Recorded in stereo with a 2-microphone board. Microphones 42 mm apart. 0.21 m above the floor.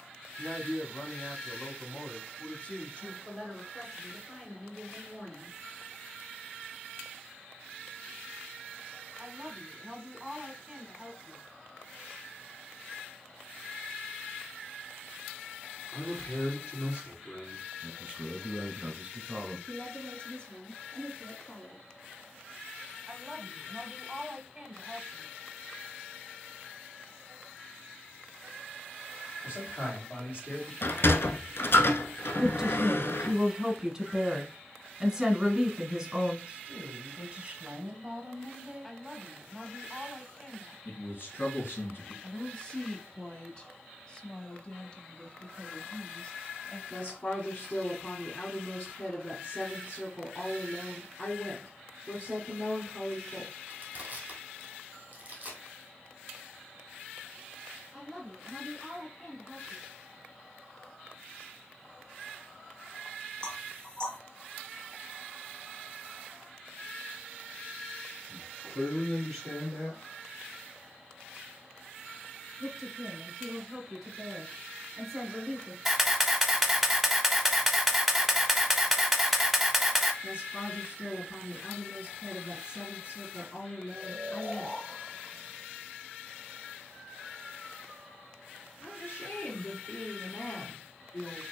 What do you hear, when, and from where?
0.4 s a man speaking: 30° left (ahead or behind), 1.2 m
3.2 s a woman speaking: 10° left (ahead or behind), 3 m
9.2 s a woman speaking: 10° right (ahead or behind), 1.4 m
15.9 s a man speaking: 55° left (ahead or behind), 3.5 m
17.8 s a man speaking: 25° right (ahead or behind), 1.7 m
19.7 s a woman speaking: 25° left (ahead or behind), 2.5 m
23.1 s a woman speaking: 15° right (ahead or behind), 1.0 m
29.4 s a man speaking: 55° left (ahead or behind), 3.5 m
30.8 s a sliding door: 65° left (ahead or behind), 0.7 m
32.4 s a woman speaking: 15° right (ahead or behind), 1.2 m
36.5 s a woman speaking: 30° right (ahead or behind), 1.2 m
38.8 s a woman speaking: centre (ahead or behind), 1.0 m
40.9 s a man speaking: 60° left (ahead or behind), 3 m
42.2 s a woman speaking: 20° left (ahead or behind), 1.0 m
46.9 s a woman speaking: 35° left (ahead or behind), 1.7 m
53.7 s crushing: 35° right (ahead or behind), 2.5 m
57.9 s a woman speaking: 10° left (ahead or behind), 1.9 m
63.4 s knocking: 25° left (ahead or behind), 1.6 m
68.3 s a man speaking: 15° left (ahead or behind), 2.5 m
72.6 s a woman speaking: 10° right (ahead or behind), 2.5 m
75.8 s a camera shutter: 5° right (ahead or behind), 0.8 m
80.2 s a woman speaking: 60° left (ahead or behind), 3.5 m
84.0 s snoring: 20° right (ahead or behind), 2 m
88.8 s a woman speaking: 45° left (ahead or behind), 3.5 m